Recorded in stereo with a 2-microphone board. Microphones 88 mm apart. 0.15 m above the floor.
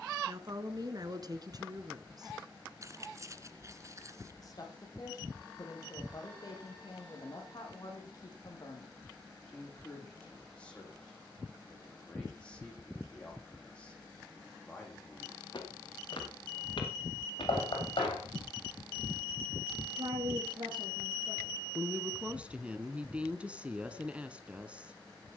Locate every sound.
0.3 s a woman speaking: 50° right (ahead or behind), 1.7 m
2.8 s keys jangling: 40° right (ahead or behind), 1.4 m
4.4 s a woman speaking: 40° left (ahead or behind), 6.5 m
9.4 s a man speaking: 10° left (ahead or behind), 7 m
15.5 s footsteps: 60° left (ahead or behind), 6 m; by 18.2 s 75° left (ahead or behind), 8.5 m
17.5 s knocking: 70° left (ahead or behind), 8 m
19.9 s a woman speaking: 70° right (ahead or behind), 5 m
21.8 s a woman speaking: 15° right (ahead or behind), 1.2 m